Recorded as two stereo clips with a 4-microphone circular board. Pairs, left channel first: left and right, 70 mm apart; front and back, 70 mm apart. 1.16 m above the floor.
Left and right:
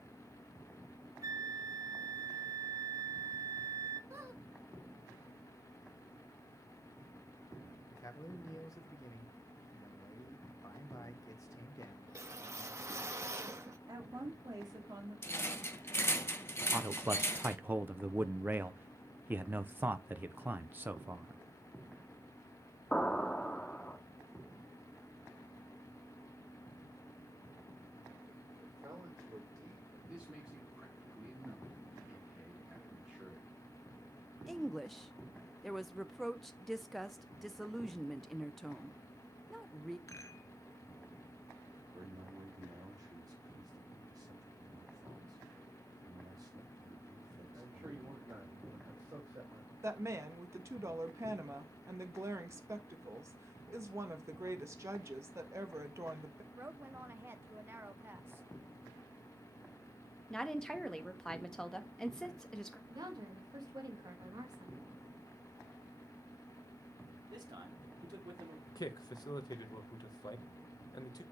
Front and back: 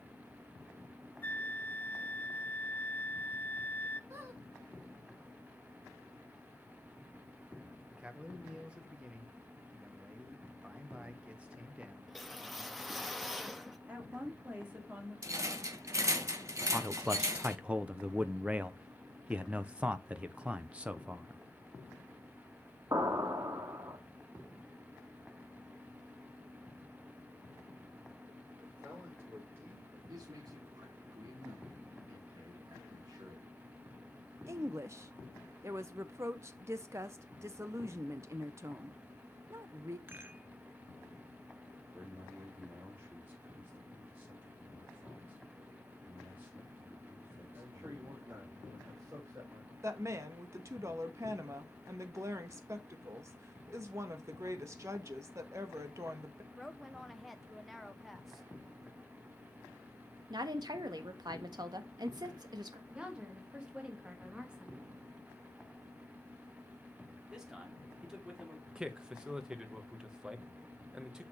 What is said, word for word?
Cavalier kneels at the beginning, and the lady by and by gets tamed down. At one place upon the floor, Otto clutched tight hold of the wooden rail. He had no thought that he had climbed so far. English. There was reproach, disgust, disillusionment in her tone. Not re... I'm sure you weren't done. I'm so upset. That man with the two-dollar Panama and the glaring spectacles is one of the greatest judges that ever adorned the... The road went on ahead through a narrow pass. Not entirely, replied Matilda, and since it is yonder in the first wedding card by Markson. This time, he took with him a kick facilitated Laputa flight, and the two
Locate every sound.
1.2 s a flute: 60° right, 0.6 m
4.1 s a squeak: 130° right, 1.2 m
7.9 s a man speaking: 110° left, 1.1 m
12.1 s a whoosh: 90° right, 0.6 m
13.9 s a woman speaking: 110° right, 2.5 m
15.2 s a rattle: 145° left, 0.9 m
16.7 s a man speaking: 125° right, 0.8 m
22.9 s an explosion: 165° left, 1.1 m
28.6 s a man speaking: 120° right, 4 m
30.1 s a man speaking: 165° right, 3 m
34.5 s a woman speaking: straight behind, 0.7 m
40.1 s a rattle: 125° left, 0.8 m
41.9 s a man speaking: 120° right, 4.5 m
47.5 s a man speaking: 135° right, 1.9 m
49.8 s a woman speaking: 135° right, 1.2 m
56.5 s a woman speaking: 90° right, 0.6 m
60.3 s a woman speaking: 175° left, 1.2 m
62.9 s a woman speaking: 105° right, 1.6 m
67.3 s a man speaking: 100° right, 2.5 m
68.7 s a man speaking: 105° left, 1.0 m